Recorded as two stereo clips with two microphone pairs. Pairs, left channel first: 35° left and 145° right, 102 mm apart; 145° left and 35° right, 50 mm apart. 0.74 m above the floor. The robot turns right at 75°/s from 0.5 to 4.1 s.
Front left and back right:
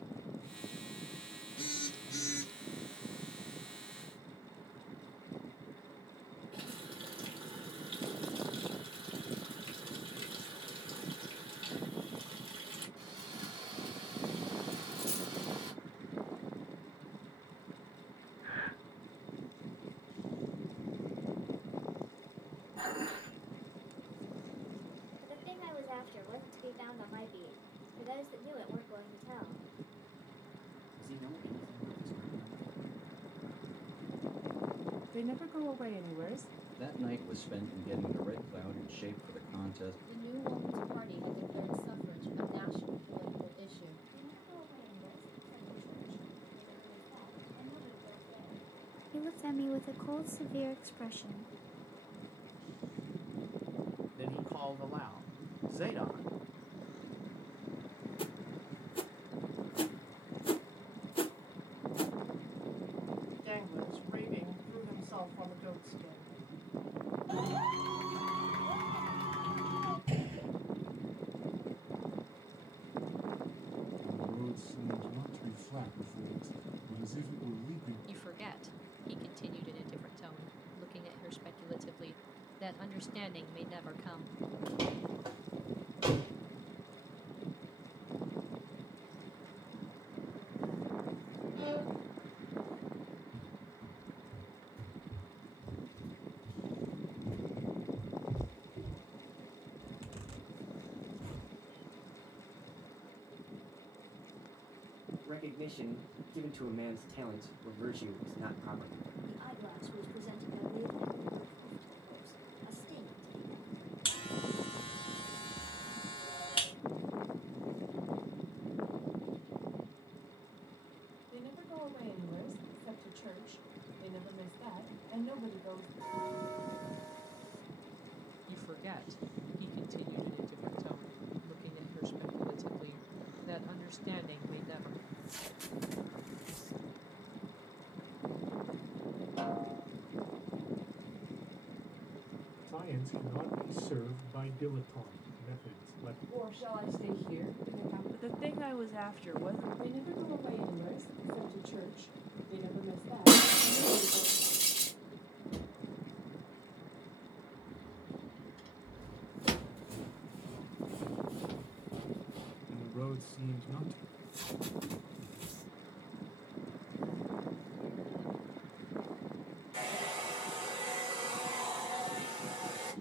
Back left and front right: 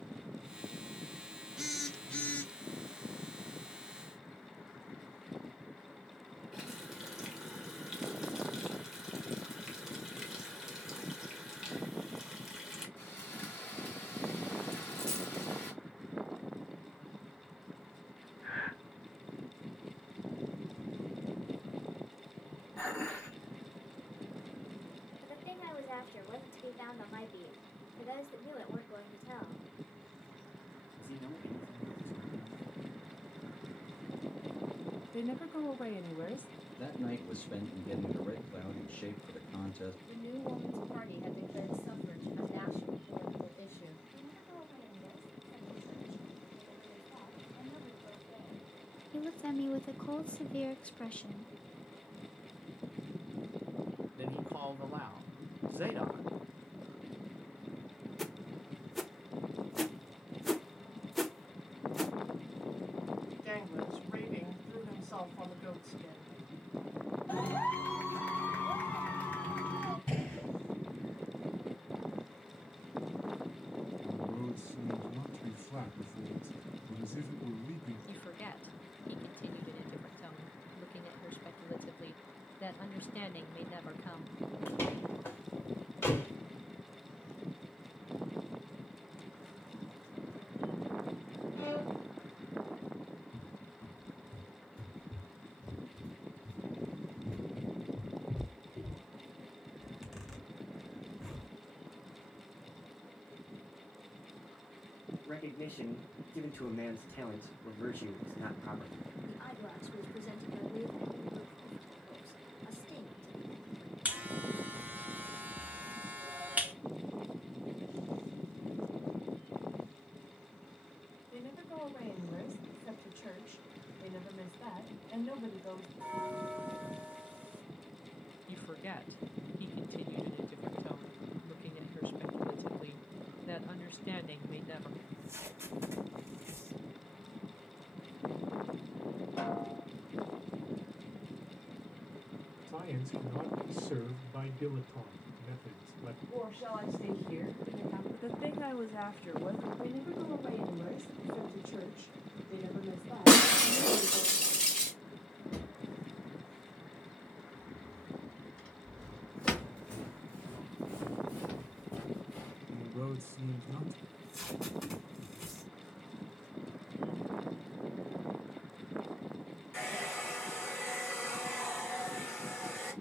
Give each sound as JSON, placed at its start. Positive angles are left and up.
{"t": 1.6, "sound": "a phone buzzing", "azimuth_deg": 40, "distance_m": 0.6}
{"t": 6.5, "sound": "a running tap", "azimuth_deg": -120, "distance_m": 1.7}
{"t": 13.0, "sound": "sawing", "azimuth_deg": -165, "distance_m": 4.0}
{"t": 14.7, "sound": "a dropped coin", "azimuth_deg": -135, "distance_m": 1.2}
{"t": 18.4, "sound": "breathing", "azimuth_deg": -130, "distance_m": 2.5}
{"t": 22.8, "sound": "dishes clattering", "azimuth_deg": -175, "distance_m": 4.5}
{"t": 25.2, "sound": "a woman speaking", "azimuth_deg": -175, "distance_m": 1.8}
{"t": 31.0, "sound": "a man speaking", "azimuth_deg": 180, "distance_m": 1.1}
{"t": 35.1, "sound": "a woman speaking", "azimuth_deg": 170, "distance_m": 0.8}
{"t": 36.8, "sound": "a man speaking", "azimuth_deg": 165, "distance_m": 0.9}
{"t": 40.0, "sound": "a woman speaking", "azimuth_deg": 180, "distance_m": 3.5}
{"t": 44.1, "sound": "a woman speaking", "azimuth_deg": -160, "distance_m": 4.5}
{"t": 49.1, "sound": "a woman speaking", "azimuth_deg": 90, "distance_m": 0.6}
{"t": 54.2, "sound": "a man speaking", "azimuth_deg": -80, "distance_m": 1.0}
{"t": 58.2, "sound": "a whoosh", "azimuth_deg": 55, "distance_m": 0.7}
{"t": 63.4, "sound": "a woman speaking", "azimuth_deg": -140, "distance_m": 3.0}
{"t": 67.3, "sound": "a clap", "azimuth_deg": -155, "distance_m": 1.7}
{"t": 70.1, "sound": "a gunshot", "azimuth_deg": -150, "distance_m": 4.5}
{"t": 74.0, "sound": "a man speaking", "azimuth_deg": -165, "distance_m": 3.0}
{"t": 78.1, "sound": "a woman speaking", "azimuth_deg": 120, "distance_m": 0.5}
{"t": 84.7, "sound": "a door slam", "azimuth_deg": -175, "distance_m": 2.0}
{"t": 91.5, "sound": "a violin", "azimuth_deg": 180, "distance_m": 3.0}
{"t": 93.3, "sound": "a cupboard door", "azimuth_deg": -150, "distance_m": 2.5}
{"t": 99.8, "sound": "a zipper", "azimuth_deg": -130, "distance_m": 2.0}
{"t": 105.3, "sound": "a man speaking", "azimuth_deg": -170, "distance_m": 1.7}
{"t": 109.3, "sound": "a woman speaking", "azimuth_deg": -150, "distance_m": 3.5}
{"t": 114.0, "sound": "a buzzer", "azimuth_deg": 20, "distance_m": 1.0}
{"t": 121.3, "sound": "a woman speaking", "azimuth_deg": -165, "distance_m": 4.0}
{"t": 126.0, "sound": "a bell", "azimuth_deg": -95, "distance_m": 1.4}
{"t": 128.5, "sound": "a woman speaking", "azimuth_deg": 180, "distance_m": 0.5}
{"t": 135.0, "sound": "tape being pulled", "azimuth_deg": -55, "distance_m": 1.1}
{"t": 139.4, "sound": "a snare drum", "azimuth_deg": -170, "distance_m": 4.5}
{"t": 142.7, "sound": "a man speaking", "azimuth_deg": 20, "distance_m": 1.2}
{"t": 146.3, "sound": "a woman speaking", "azimuth_deg": -150, "distance_m": 2.0}
{"t": 148.1, "sound": "a woman speaking", "azimuth_deg": 125, "distance_m": 0.6}
{"t": 149.8, "sound": "a woman speaking", "azimuth_deg": -155, "distance_m": 4.0}
{"t": 153.3, "sound": "breaking glass", "azimuth_deg": -145, "distance_m": 2.0}
{"t": 155.5, "sound": "a drawer", "azimuth_deg": -145, "distance_m": 1.8}
{"t": 158.8, "sound": "running footsteps", "azimuth_deg": -140, "distance_m": 1.9}
{"t": 162.7, "sound": "a man speaking", "azimuth_deg": -35, "distance_m": 0.9}
{"t": 164.1, "sound": "tape being pulled", "azimuth_deg": -130, "distance_m": 2.5}
{"t": 169.7, "sound": "a hair dryer", "azimuth_deg": -165, "distance_m": 4.0}